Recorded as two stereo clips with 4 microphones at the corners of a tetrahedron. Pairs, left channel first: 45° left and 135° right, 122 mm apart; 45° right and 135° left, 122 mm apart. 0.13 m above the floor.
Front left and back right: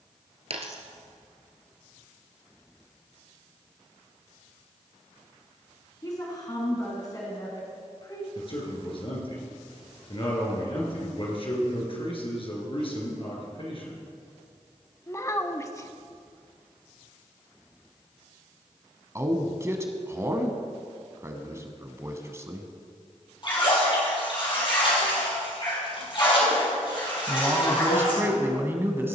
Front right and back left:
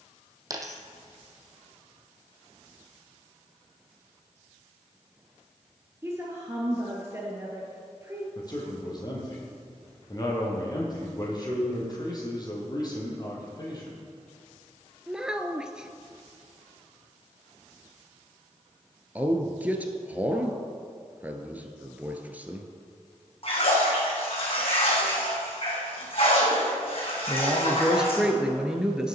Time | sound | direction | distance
0.5 | a dropped coin | 165° right | 1.3 m
6.0 | a woman speaking | 80° left | 1.7 m
8.3 | a man speaking | 10° left | 3 m
15.1 | a child speaking | 60° left | 0.6 m
19.1 | a man speaking | 165° right | 1.1 m
23.4 | a splash | 5° right | 3.5 m
27.3 | a man speaking | 155° right | 1.1 m